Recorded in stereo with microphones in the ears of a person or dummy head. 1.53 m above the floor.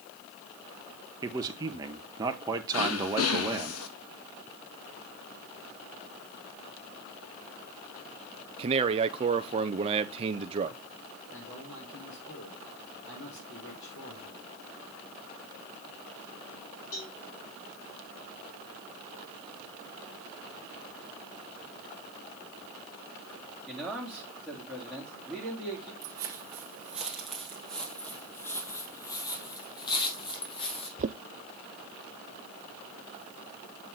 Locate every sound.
1.2 s a man speaking: 20° right (ahead or behind), 1.4 m
2.7 s throat clearing: 80° left, 1.8 m
8.6 s a man speaking: 30° right (ahead or behind), 0.6 m
11.3 s a man speaking: 70° left (ahead or behind), 4.5 m
16.9 s a cowbell: 80° left, 7 m
23.7 s a man speaking: 5° left (ahead or behind), 3 m
26.0 s footsteps: 20° right (ahead or behind), 2 m; by 30.9 s 30° left (ahead or behind), 3.5 m
31.0 s knocking: 40° right (ahead or behind), 0.5 m